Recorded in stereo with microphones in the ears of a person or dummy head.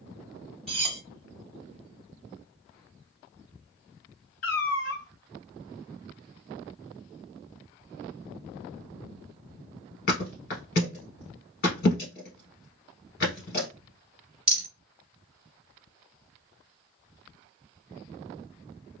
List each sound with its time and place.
0.7 s cutlery clinking: centre (ahead or behind), 1.3 m
4.4 s a cat meowing: 45° left (ahead or behind), 0.9 m
10.1 s a thud: 40° left (ahead or behind), 1.4 m
14.5 s a rattle: 5° right (ahead or behind), 1.5 m